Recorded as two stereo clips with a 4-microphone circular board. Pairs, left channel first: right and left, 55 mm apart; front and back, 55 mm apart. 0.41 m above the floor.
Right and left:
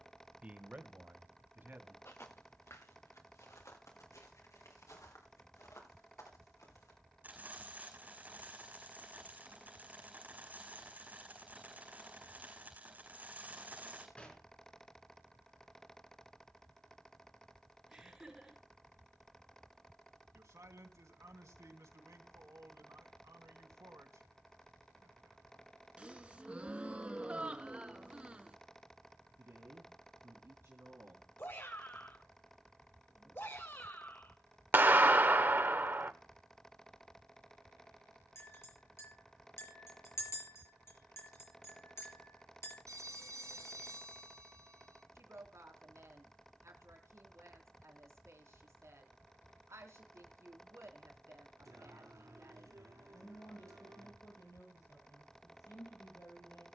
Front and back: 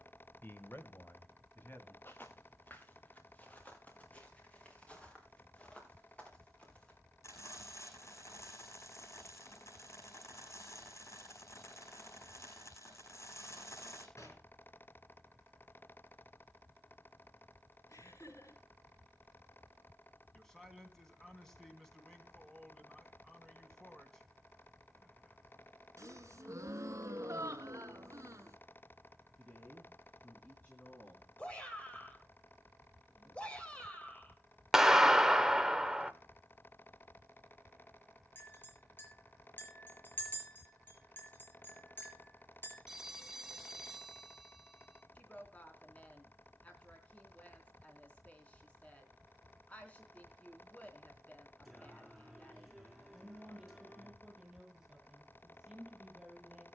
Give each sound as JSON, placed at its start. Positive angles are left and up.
{"t": 0.4, "sound": "a man speaking", "azimuth_deg": 35, "distance_m": 1.2}
{"t": 2.0, "sound": "footsteps", "azimuth_deg": -50, "distance_m": 2.0}
{"t": 7.2, "sound": "frying", "azimuth_deg": 30, "distance_m": 8.5}
{"t": 14.2, "sound": "knocking", "azimuth_deg": -20, "distance_m": 4.5}
{"t": 17.9, "sound": "laughter", "azimuth_deg": 15, "distance_m": 7.0}
{"t": 20.3, "sound": "a man speaking", "azimuth_deg": 85, "distance_m": 2.5}
{"t": 26.0, "sound": "a gasp", "azimuth_deg": 160, "distance_m": 1.0}
{"t": 29.4, "sound": "a man speaking", "azimuth_deg": 55, "distance_m": 3.0}
{"t": 31.4, "sound": "a shout", "azimuth_deg": -65, "distance_m": 1.9}
{"t": 34.7, "sound": "a clap", "azimuth_deg": 105, "distance_m": 0.9}
{"t": 38.4, "sound": "a clink", "azimuth_deg": -50, "distance_m": 5.5}
{"t": 42.9, "sound": "a phone ringing", "azimuth_deg": 95, "distance_m": 4.5}
{"t": 45.1, "sound": "a woman speaking", "azimuth_deg": 65, "distance_m": 3.5}
{"t": 51.6, "sound": "singing", "azimuth_deg": 90, "distance_m": 4.0}
{"t": 53.1, "sound": "a woman speaking", "azimuth_deg": -100, "distance_m": 9.0}